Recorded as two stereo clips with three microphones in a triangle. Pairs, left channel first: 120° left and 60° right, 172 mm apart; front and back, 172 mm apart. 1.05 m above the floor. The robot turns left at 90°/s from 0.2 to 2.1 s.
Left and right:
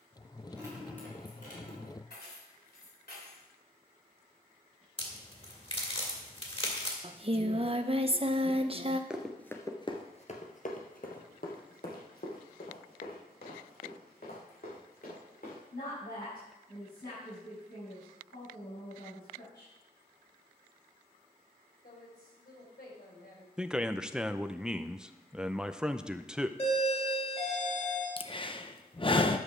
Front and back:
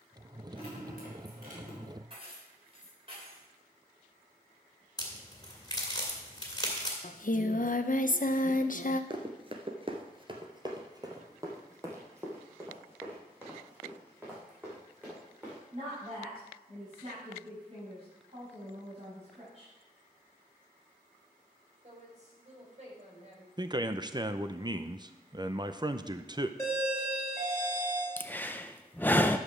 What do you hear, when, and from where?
0.5 s dripping: 120° right, 4 m; by 1.9 s 115° left, 4 m
2.1 s keys jangling: 125° left, 3 m
5.0 s a crack: 65° left, 2 m
7.0 s singing: 15° right, 0.5 m
9.1 s running footsteps: 145° right, 1.2 m; by 15.6 s 100° left, 6.5 m
15.7 s a woman speaking: 130° left, 6.5 m
21.8 s a woman speaking: 135° left, 6 m
23.6 s a man speaking: 140° right, 0.5 m
26.6 s a doorbell: 75° left, 3 m
28.2 s breathing: 75° left, 0.6 m